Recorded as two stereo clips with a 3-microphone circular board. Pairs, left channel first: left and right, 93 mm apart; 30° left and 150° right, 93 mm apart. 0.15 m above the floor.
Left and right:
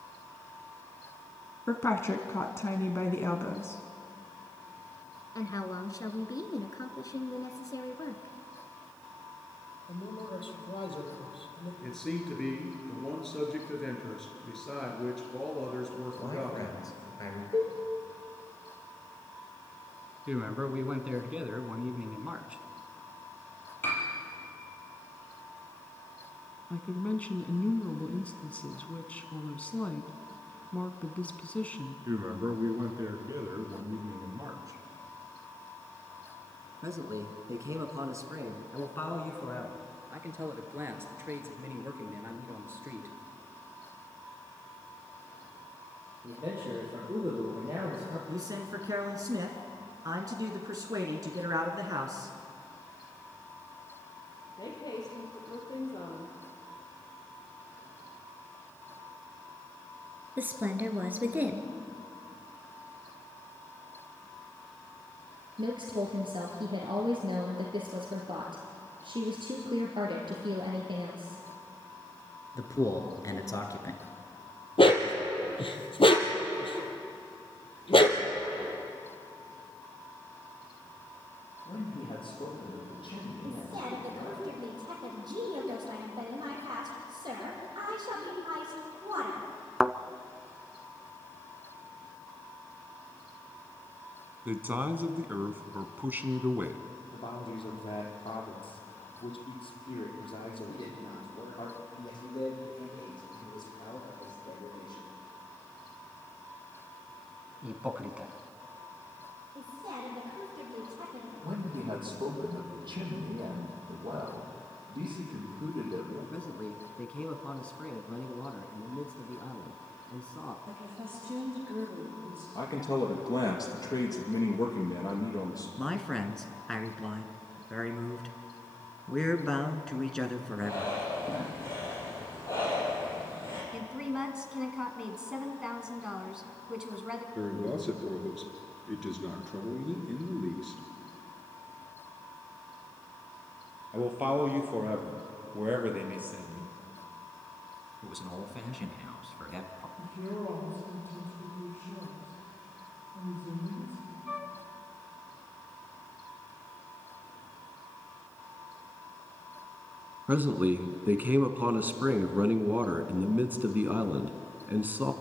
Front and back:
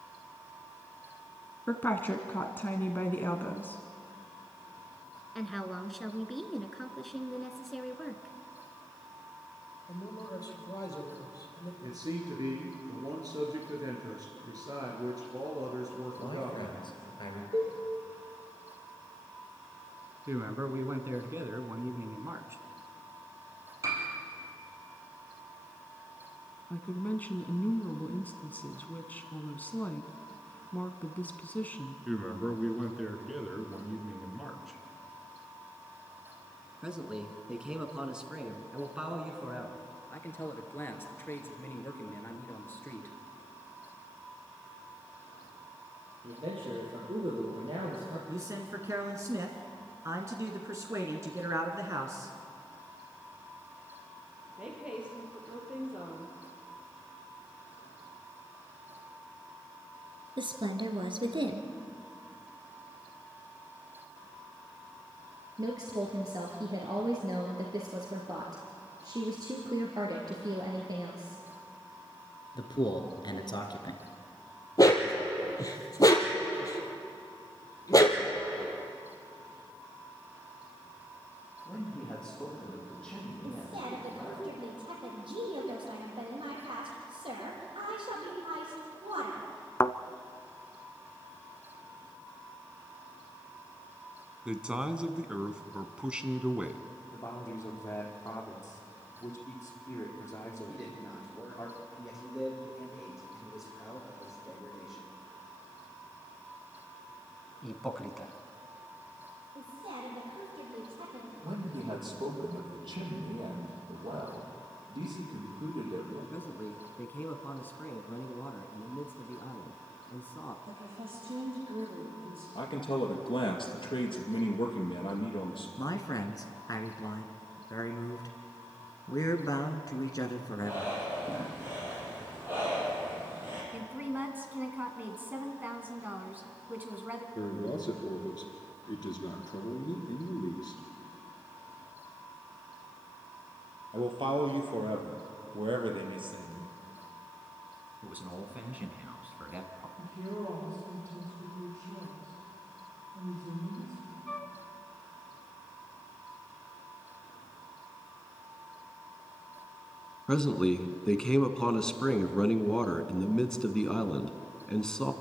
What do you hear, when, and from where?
1.7 s a woman speaking: 70° left, 1.2 m
5.3 s a woman speaking: 115° left, 1.4 m
9.9 s a man speaking: 80° left, 4 m
11.8 s a man speaking: 175° left, 3 m
16.2 s a man speaking: 50° left, 3.5 m
17.5 s a cowbell: 150° right, 8 m
20.3 s a man speaking: 155° right, 1.2 m
23.8 s a piano: 155° left, 4.5 m
26.7 s a woman speaking: 50° left, 1.1 m
32.0 s a man speaking: 60° right, 2 m
36.8 s a man speaking: 75° right, 1.8 m
38.7 s a man speaking: 135° left, 1.9 m
40.1 s a man speaking: 30° right, 2.5 m
46.2 s a man speaking: 155° right, 4 m
48.3 s a man speaking: 115° right, 1.6 m
54.6 s a woman speaking: 130° left, 3.5 m
60.4 s a woman speaking: 155° right, 2 m
65.6 s a woman speaking: 110° right, 2.5 m
72.5 s a man speaking: 45° left, 2 m
74.8 s a dog barking: 80° left, 1.9 m
81.7 s a man speaking: 110° left, 7 m
83.4 s a woman speaking: 130° right, 6.5 m
89.8 s a thud: 5° right, 0.6 m
94.5 s a man speaking: 90° right, 1.0 m
97.1 s a man speaking: 90° left, 4.5 m
100.7 s a man speaking: 125° left, 7 m
107.6 s a man speaking: 50° right, 1.1 m
109.5 s a woman speaking: 135° right, 7.5 m
111.4 s a man speaking: 125° right, 5 m
116.3 s a man speaking: 40° left, 1.1 m
120.7 s a woman speaking: 155° right, 9 m
122.5 s a man speaking: 50° left, 2.5 m
125.8 s a man speaking: 10° left, 1.4 m
130.6 s breathing: 145° left, 6 m
133.7 s a woman speaking: 155° right, 1.6 m
137.3 s a man speaking: straight ahead, 3 m
143.9 s a man speaking: 160° right, 3 m
148.0 s a man speaking: straight behind, 1.7 m
150.0 s a woman speaking: 155° left, 5.5 m
154.3 s a flute: 40° right, 1.6 m
160.3 s a man speaking: 45° right, 1.2 m